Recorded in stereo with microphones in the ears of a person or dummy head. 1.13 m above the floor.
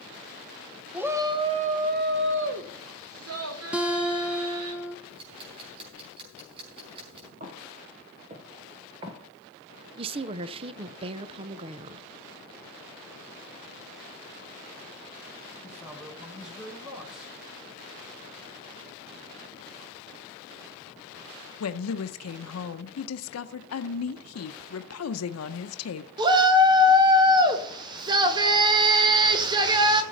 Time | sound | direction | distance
0.9 | a shout | 5° right (ahead or behind) | 0.8 m
3.7 | a guitar | 5° right (ahead or behind) | 0.5 m
5.1 | ticking | 30° right (ahead or behind) | 4.5 m
7.4 | footsteps | 45° right (ahead or behind) | 2 m
10.0 | a woman speaking | 35° right (ahead or behind) | 0.5 m
15.6 | a man speaking | 5° right (ahead or behind) | 5.5 m
21.6 | a woman speaking | 75° left (ahead or behind) | 0.7 m
26.2 | a shout | 25° right (ahead or behind) | 0.9 m